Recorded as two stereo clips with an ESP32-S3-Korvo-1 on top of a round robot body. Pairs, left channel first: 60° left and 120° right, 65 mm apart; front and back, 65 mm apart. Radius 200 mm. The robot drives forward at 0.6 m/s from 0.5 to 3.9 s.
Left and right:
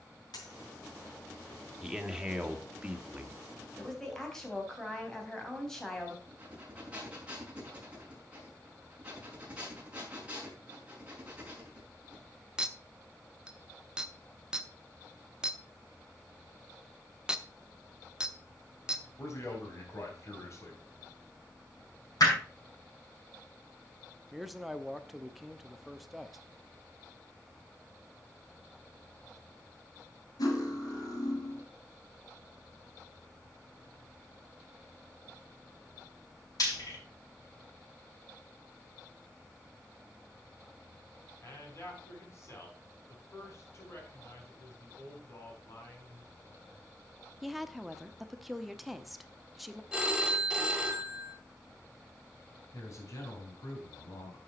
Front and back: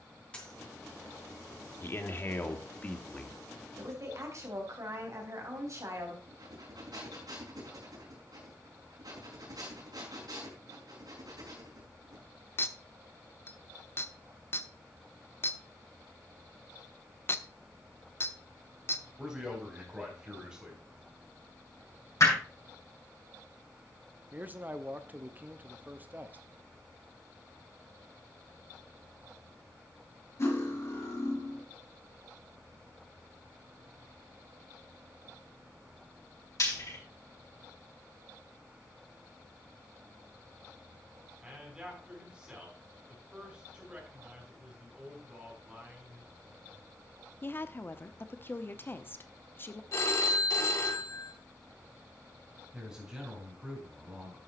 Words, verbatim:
He inhaled deeply. It was the actual crying of her own child. Where's the elder? He cried furiously. Years that I walked till we came to the first ice. And after himself, the first to recognize it was the old dog lying in the corner. He had, however, a peculiar taste. She... There is a general improvement along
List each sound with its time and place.
0.3 s a dropped coin: 75° left, 2.5 m
1.8 s a man speaking: 35° right, 2 m; by 3.7 s 80° right, 1.7 m
3.8 s a woman speaking: 140° left, 3.5 m
6.3 s breathing: 170° left, 5 m
12.6 s a clink: 45° right, 1.1 m
19.2 s a man speaking: 100° left, 4.5 m
22.2 s hammering: 35° left, 6 m
24.3 s a man speaking: 150° left, 1.4 m
30.4 s cutlery clinking: 45° left, 5.5 m
36.6 s frying: 35° left, 6.5 m
41.4 s a man speaking: 105° left, 5 m
47.4 s a woman speaking: 35° right, 1.3 m
49.9 s a phone ringing: 45° right, 1.8 m
52.7 s a man speaking: 100° left, 5 m